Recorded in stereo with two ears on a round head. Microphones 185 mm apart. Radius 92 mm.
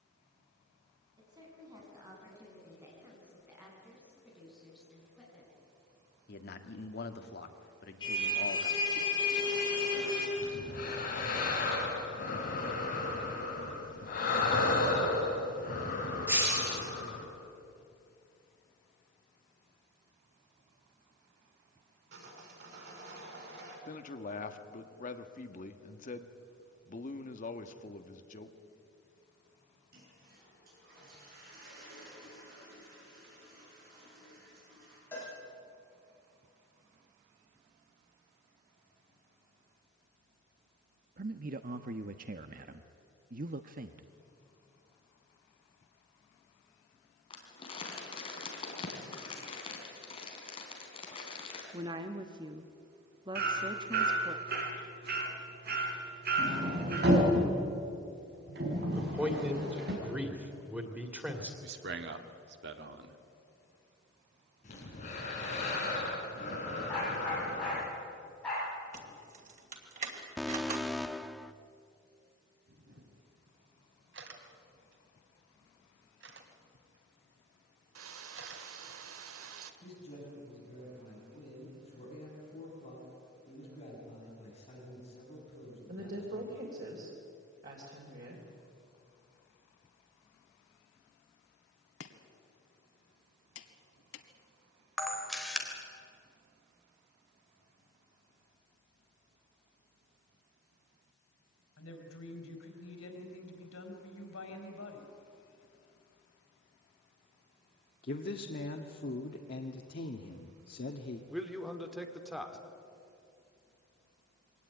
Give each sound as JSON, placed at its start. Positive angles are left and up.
{"t": 1.2, "sound": "a woman speaking", "side_deg": -20, "distance_m": 6.5}
{"t": 6.3, "sound": "a man speaking", "side_deg": 55, "distance_m": 1.8}
{"t": 8.0, "sound": "a car horn", "side_deg": 25, "distance_m": 9.0}
{"t": 10.4, "sound": "breathing", "side_deg": 45, "distance_m": 5.0}
{"t": 16.3, "sound": "breaking glass", "side_deg": -10, "distance_m": 6.0}
{"t": 22.1, "sound": "sawing", "side_deg": -60, "distance_m": 6.0}
{"t": 23.9, "sound": "a man speaking", "side_deg": 40, "distance_m": 1.4}
{"t": 29.9, "sound": "a toilet flushing", "side_deg": -55, "distance_m": 9.5}
{"t": 35.1, "sound": "a cowbell", "side_deg": 10, "distance_m": 7.5}
{"t": 41.2, "sound": "a man speaking", "side_deg": -45, "distance_m": 0.7}
{"t": 47.3, "sound": "crumpling", "side_deg": 30, "distance_m": 4.0}
{"t": 51.7, "sound": "a woman speaking", "side_deg": -25, "distance_m": 1.1}
{"t": 53.4, "sound": "hammering", "side_deg": -55, "distance_m": 4.0}
{"t": 56.4, "sound": "a sliding door", "side_deg": -55, "distance_m": 5.5}
{"t": 58.9, "sound": "a man speaking", "side_deg": -10, "distance_m": 2.5}
{"t": 61.6, "sound": "a man speaking", "side_deg": -60, "distance_m": 1.8}
{"t": 64.6, "sound": "breathing", "side_deg": 40, "distance_m": 6.5}
{"t": 66.9, "sound": "a dog barking", "side_deg": 5, "distance_m": 8.5}
{"t": 68.9, "sound": "keys jangling", "side_deg": -40, "distance_m": 2.5}
{"t": 70.4, "sound": "an alarm", "side_deg": 0, "distance_m": 0.8}
{"t": 72.7, "sound": "a camera shutter", "side_deg": -60, "distance_m": 2.5}
{"t": 78.0, "sound": "frying", "side_deg": -80, "distance_m": 1.4}
{"t": 79.8, "sound": "a man speaking", "side_deg": 35, "distance_m": 7.0}
{"t": 85.9, "sound": "a woman speaking", "side_deg": -50, "distance_m": 3.0}
{"t": 92.0, "sound": "chopping", "side_deg": 75, "distance_m": 1.6}
{"t": 95.0, "sound": "a camera shutter", "side_deg": 0, "distance_m": 3.0}
{"t": 101.8, "sound": "a woman speaking", "side_deg": 80, "distance_m": 4.5}
{"t": 108.0, "sound": "a man speaking", "side_deg": 50, "distance_m": 1.2}
{"t": 111.3, "sound": "a man speaking", "side_deg": -5, "distance_m": 2.0}